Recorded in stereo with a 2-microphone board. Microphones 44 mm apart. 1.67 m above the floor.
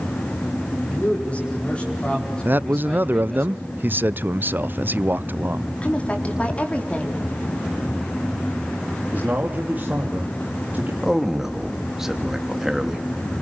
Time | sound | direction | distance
0.9 | a man speaking | 35° left (ahead or behind) | 5.5 m
2.5 | a man speaking | 50° right (ahead or behind) | 0.5 m
5.8 | a woman speaking | 30° left (ahead or behind) | 5 m
9.1 | a man speaking | 40° right (ahead or behind) | 2.5 m
11.0 | a man speaking | 10° right (ahead or behind) | 3 m